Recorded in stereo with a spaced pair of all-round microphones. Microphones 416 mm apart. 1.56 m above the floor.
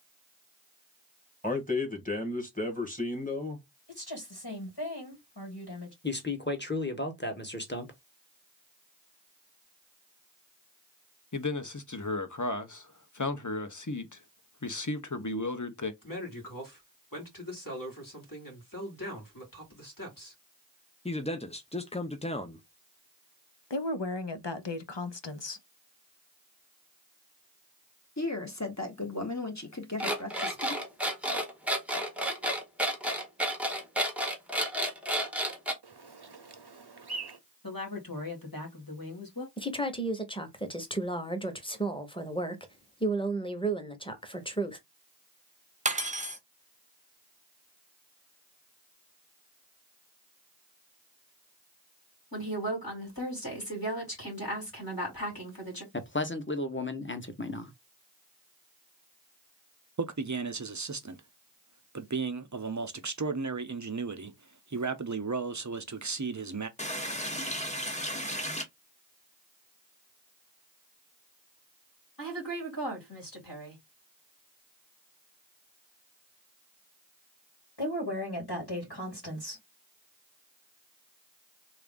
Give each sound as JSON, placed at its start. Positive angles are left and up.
{"t": 1.4, "sound": "a man speaking", "side_deg": 20, "distance_m": 1.6}
{"t": 3.9, "sound": "a woman speaking", "side_deg": 65, "distance_m": 2.5}
{"t": 6.0, "sound": "a man speaking", "side_deg": 25, "distance_m": 1.0}
{"t": 11.3, "sound": "a man speaking", "side_deg": 45, "distance_m": 0.7}
{"t": 16.0, "sound": "a man speaking", "side_deg": 50, "distance_m": 2.0}
{"t": 21.1, "sound": "a man speaking", "side_deg": 15, "distance_m": 0.5}
{"t": 23.7, "sound": "a woman speaking", "side_deg": 85, "distance_m": 0.7}
{"t": 28.2, "sound": "a woman speaking", "side_deg": 40, "distance_m": 1.2}
{"t": 30.0, "sound": "an alarm clock", "side_deg": -5, "distance_m": 0.9}
{"t": 35.8, "sound": "a bird", "side_deg": -65, "distance_m": 0.7}
{"t": 37.6, "sound": "a woman speaking", "side_deg": 55, "distance_m": 1.5}
{"t": 39.6, "sound": "a woman speaking", "side_deg": 10, "distance_m": 0.8}
{"t": 45.9, "sound": "cutlery clinking", "side_deg": -15, "distance_m": 0.6}
{"t": 52.3, "sound": "a woman speaking", "side_deg": 55, "distance_m": 2.5}
{"t": 55.9, "sound": "a man speaking", "side_deg": 30, "distance_m": 0.7}
{"t": 60.0, "sound": "a man speaking", "side_deg": -45, "distance_m": 0.6}
{"t": 66.8, "sound": "a running tap", "side_deg": 15, "distance_m": 0.9}
{"t": 72.2, "sound": "a woman speaking", "side_deg": 55, "distance_m": 2.5}
{"t": 77.8, "sound": "a woman speaking", "side_deg": 65, "distance_m": 2.0}